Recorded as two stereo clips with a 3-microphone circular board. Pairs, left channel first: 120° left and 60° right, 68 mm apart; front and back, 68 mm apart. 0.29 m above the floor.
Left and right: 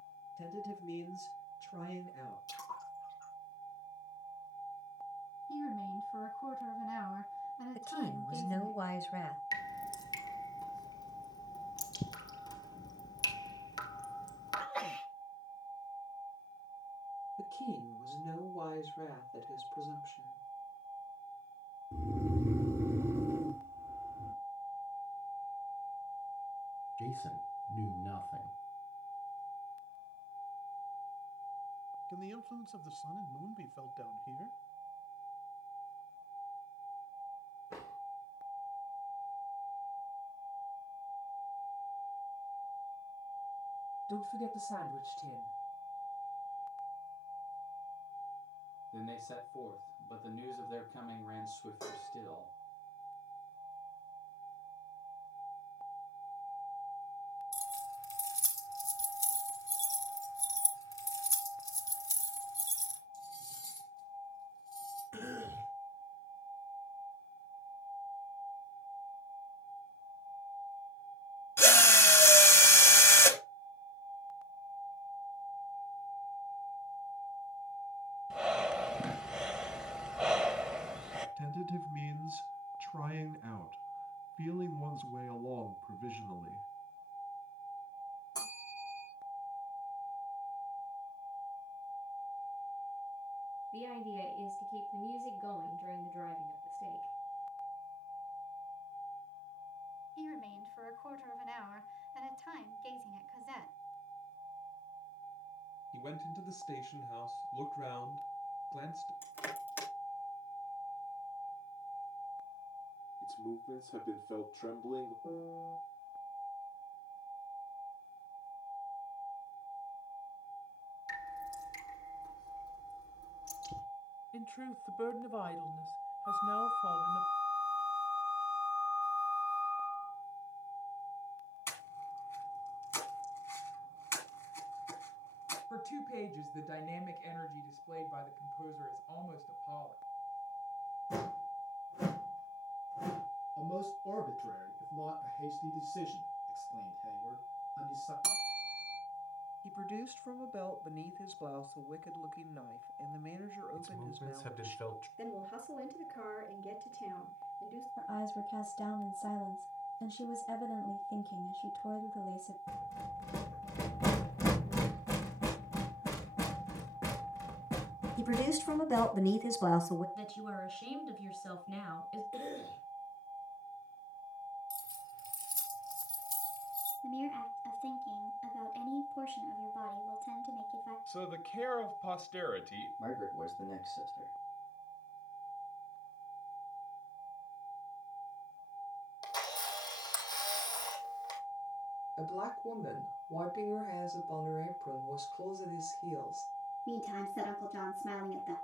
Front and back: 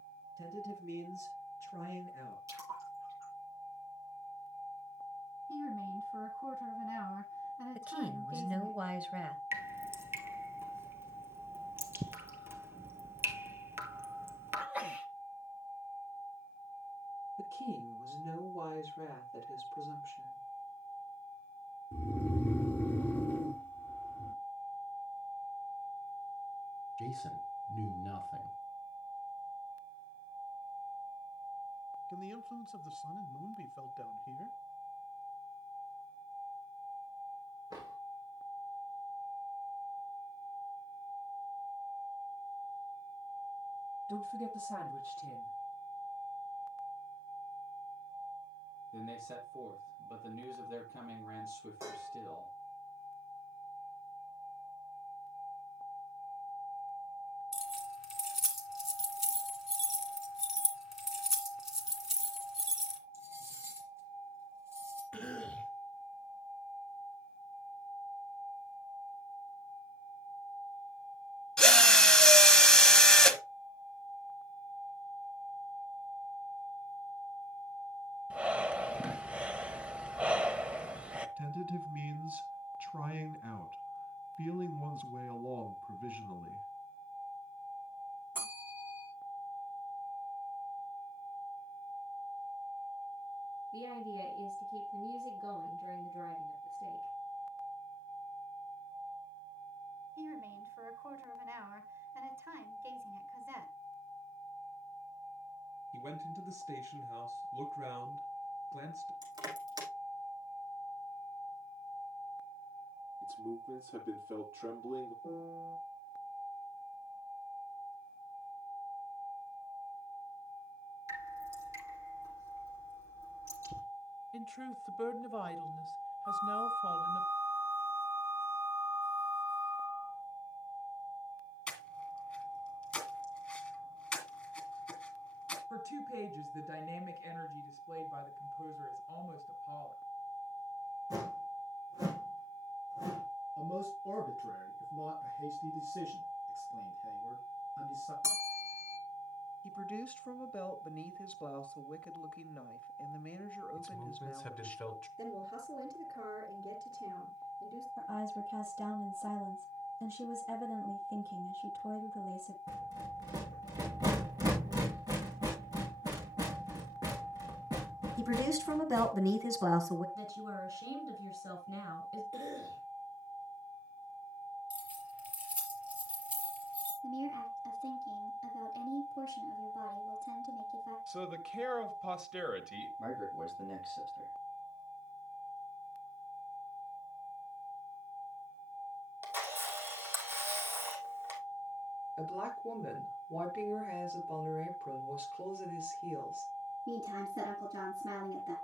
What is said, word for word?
Tentative means trying out. He remained for a quarter of an hour, and the king was no wise rat. The king was no wise wrath at his presumption. Jason knew nothing. Can the influence of the sun and moon be felt down here? Don't forget the sandwich tin. Then they set forth, but the news of their coming ran swifter still. Tentative means trying out, feeling one's way along provisionally. The idea is to keep the music going during the driving of the stake. He remained for a quarter of an hour, and at times gazing at Cosette. He went into the station house, looked round, glanced... Its movements have been felt trembling. In truth, the burden of idleness has now fallen upon... For two pages, the dynamic energy displayed by the composer is almost appalling. A most arbitrary, if not a hasty decision, exclaimed Hayward, undecided. He produced from a belt beneath his blouse a wicked-looking knife, and the manager opened his mouth. Have been felt. Then we'll hustle into the car and get to town. And do... Her eyes were cast down in silence, and she was evidently thinking as she toyed with the lace of... He produced from a belt beneath his blouse a wick... That you are ashamed of yourself now is... The mere act of thinking about any portion of your body will tend to make it fact. So the care of posterity... Margaret was the next sister. A black woman, wiping her hands upon her apron, was close at his heels. Meantime, said Uncle John, smiling at them.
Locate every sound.
0.4 s a man speaking: 155° left, 6 m; by 2.4 s 135° left, 5.5 m
2.5 s a splash: 140° left, 7 m
5.5 s a woman speaking: 140° left, 9.5 m
7.8 s a woman speaking: 125° left, 1.4 m
9.5 s dripping: 125° left, 1.3 m
14.6 s a sneeze: 165° left, 1.4 m
17.4 s a woman speaking: 140° left, 8 m
21.9 s snoring: 40° right, 1.3 m
27.0 s a man speaking: 85° left, 1.8 m
32.1 s a man speaking: 130° right, 0.9 m
37.7 s a drawer: 165° left, 6.5 m
44.1 s a woman speaking: 130° left, 8.5 m
48.9 s a man speaking: 130° left, 6 m
51.8 s dishes clattering: 140° left, 5 m
57.5 s keys jangling: 95° left, 2.5 m
63.1 s cutlery clinking: 130° left, 3 m
65.1 s a cough: 60° right, 1.8 m
71.6 s a drill: 80° left, 1.0 m
78.3 s breathing: 130° right, 0.9 m
81.4 s a man speaking: 120° right, 1.8 m
88.3 s a bell: 120° left, 8 m
93.7 s a woman speaking: 170° left, 4.5 m
100.2 s a woman speaking: 145° right, 2.0 m
105.9 s a man speaking: 140° left, 4 m
109.2 s crushing: straight behind, 5 m
113.2 s a man speaking: 130° left, 8.5 m
115.2 s a piano: 140° left, 5 m
121.1 s dripping: 135° left, 9.5 m
124.3 s a woman speaking: 95° left, 1.0 m
126.2 s a flute: 135° right, 2 m
131.7 s breathing: 80° left, 2.5 m
135.7 s a woman speaking: 145° left, 3.5 m
141.1 s a whoosh: 150° left, 5 m
143.6 s a man speaking: 140° left, 5.5 m
148.2 s a bell: 145° right, 2.5 m
149.6 s a woman speaking: 45° right, 1.1 m
153.8 s a man speaking: 80° left, 1.9 m
155.2 s a woman speaking: straight behind, 5.5 m
158.0 s a woman speaking: 130° left, 9.5 m
162.7 s a rattle: 155° left, 6.5 m
168.2 s a woman speaking: 160° left, 3 m
170.2 s a woman speaking: 160° right, 3.5 m
172.3 s a cough: 170° left, 6 m
174.7 s keys jangling: 110° left, 3.5 m
177.0 s a woman speaking: 175° left, 5 m
181.1 s a man speaking: 120° left, 1.6 m
183.0 s a man speaking: 105° left, 7.5 m
189.2 s a camera shutter: 125° left, 2.5 m
192.2 s a woman speaking: 115° left, 5.5 m
196.9 s a woman speaking: 165° left, 6 m